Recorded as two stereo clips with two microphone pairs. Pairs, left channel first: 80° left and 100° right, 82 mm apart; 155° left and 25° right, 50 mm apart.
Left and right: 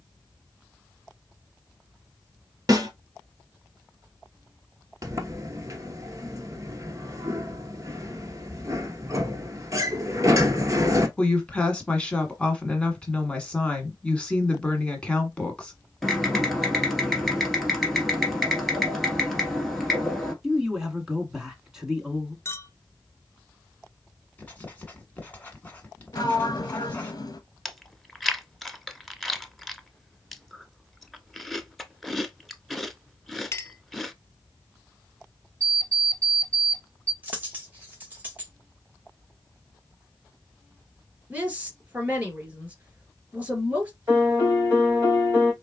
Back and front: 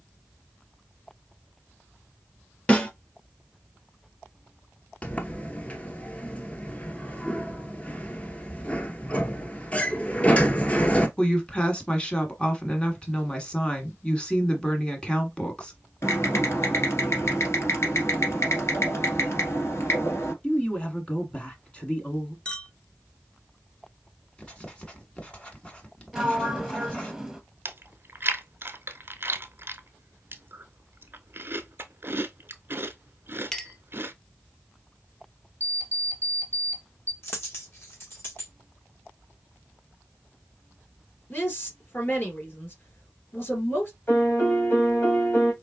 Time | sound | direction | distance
2.7 | a snare drum | 140° right | 1.1 m
5.0 | a sliding door | 145° right | 0.9 m
11.2 | a woman speaking | 130° left | 1.3 m
16.0 | typing on a keyboard | 170° left | 2 m
20.4 | a man speaking | straight behind | 1.3 m
22.4 | a clink | 100° left | 0.8 m
24.4 | writing | 120° left | 1.4 m
26.1 | a sliding door | 55° left | 0.7 m
27.6 | chewing | 5° right | 0.6 m
33.5 | a clink | 80° left | 0.7 m
35.6 | an alarm clock | 150° left | 1.5 m
37.2 | a dropped coin | 170° right | 2 m
41.3 | a woman speaking | 170° right | 2 m
44.1 | a piano | 155° right | 3.5 m